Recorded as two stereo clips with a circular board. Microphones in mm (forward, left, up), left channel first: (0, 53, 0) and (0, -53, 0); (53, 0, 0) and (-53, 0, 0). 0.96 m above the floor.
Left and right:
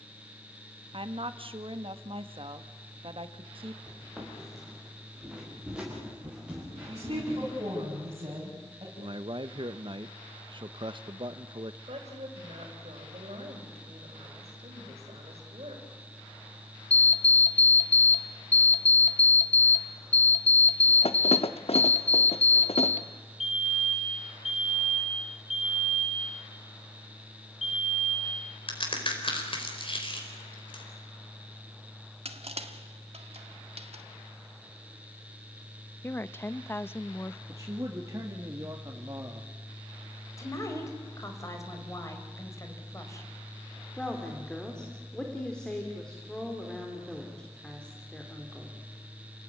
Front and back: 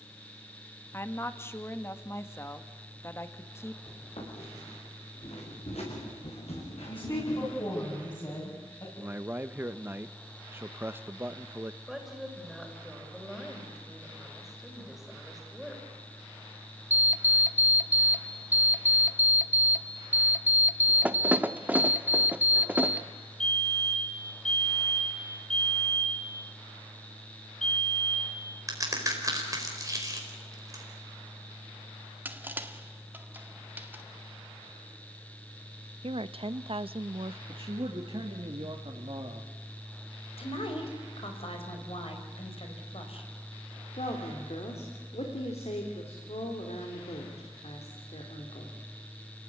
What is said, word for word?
I'm not sure enough myself that I could keep. Sing before, he said. When I arrive here at night, I shall press the button to let. But you have not drawn the line between honest and dishonest work. Here are ten thousand more. But she would return to New York on the morrow. Tonight? Cott's eyes went wide, then he started to flush. Well then, girls, what do you say to a stroll around the village? Asked their uncle.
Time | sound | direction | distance
0.9 | a woman speaking | 65° right | 1.4 m
3.9 | footsteps | straight ahead | 8.5 m
6.9 | a woman speaking | 45° right | 6.5 m
9.0 | a man speaking | 115° right | 0.7 m
11.9 | a woman speaking | 90° right | 4 m
16.9 | an alarm clock | 105° left | 0.9 m
23.4 | a fire alarm | 85° left | 7 m
28.7 | a crack | 120° left | 4.5 m
32.2 | crushing | 105° right | 1.8 m
36.0 | a woman speaking | 155° left | 0.6 m
37.5 | a man speaking | 150° right | 1.8 m
40.4 | a woman speaking | 30° left | 4.5 m
44.0 | a woman speaking | 5° left | 3.5 m